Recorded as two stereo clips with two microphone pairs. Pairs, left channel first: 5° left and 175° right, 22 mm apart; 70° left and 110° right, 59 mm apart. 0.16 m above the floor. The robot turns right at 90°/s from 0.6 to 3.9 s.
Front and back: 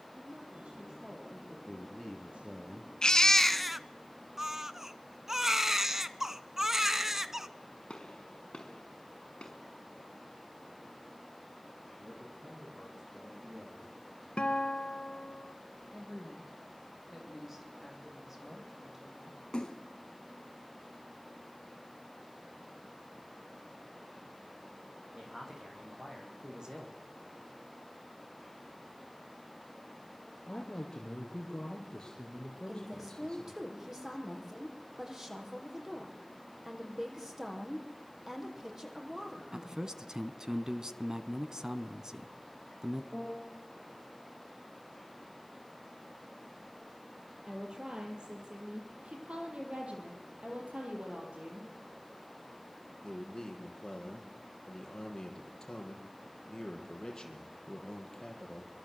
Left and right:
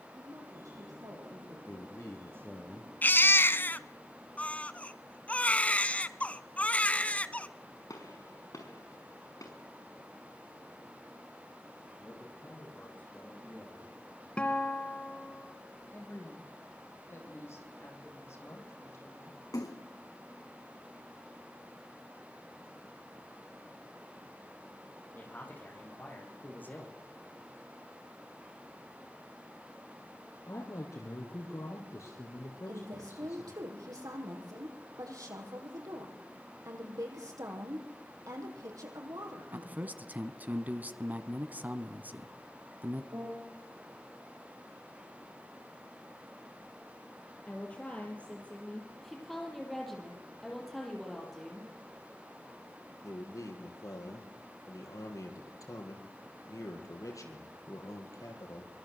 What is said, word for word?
Who was ill? I'd like to know who brought up this thing in the first place. In this room, too, he saw nothing but a shelf over the door, and a big stone, and a pitcher of water. At the first attempt to induce the magnetic somnolency, the myth... I will try, said Susan. If you call in your regiment, I will tell you what I'll do. We would leave McClellan and the Army of the Potomac nearer to Richmond, your own capital,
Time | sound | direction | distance
0.1 | a woman speaking | 140° right | 6 m
1.7 | a man speaking | 45° left | 3.5 m
3.0 | a baby crying | 40° left | 0.9 m
7.9 | a gunshot | 55° left | 6 m
12.0 | a man speaking | 130° left | 8 m
14.4 | a guitar | 15° left | 2 m
15.9 | a woman speaking | 110° left | 6.5 m
19.5 | a splash | 70° left | 2.5 m
25.1 | a man speaking | 130° left | 7 m
30.5 | a woman speaking | 70° left | 3.5 m
32.7 | a woman speaking | 100° right | 5.5 m
39.5 | a man speaking | 140° right | 1.2 m
43.1 | a piano | 65° right | 3.5 m
47.5 | a woman speaking | 135° left | 4 m
49.0 | a woman speaking | 155° left | 5.5 m
53.0 | a man speaking | 75° left | 5.5 m